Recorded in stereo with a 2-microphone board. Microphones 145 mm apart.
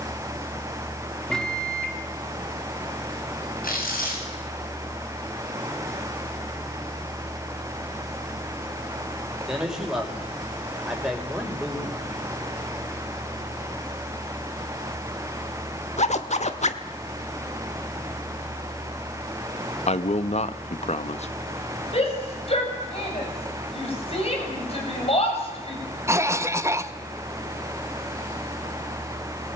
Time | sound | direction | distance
1.3 | a microwave | 5° left (ahead or behind) | 2 m
3.6 | tearing paper | 90° left | 7 m
9.5 | a man speaking | 5° right (ahead or behind) | 5 m
16.0 | a zipper | 50° left (ahead or behind) | 1.3 m
19.9 | a man speaking | 50° left (ahead or behind) | 1.1 m
21.9 | a shout | 40° left (ahead or behind) | 6.5 m
26.1 | a cough | 20° right (ahead or behind) | 1.4 m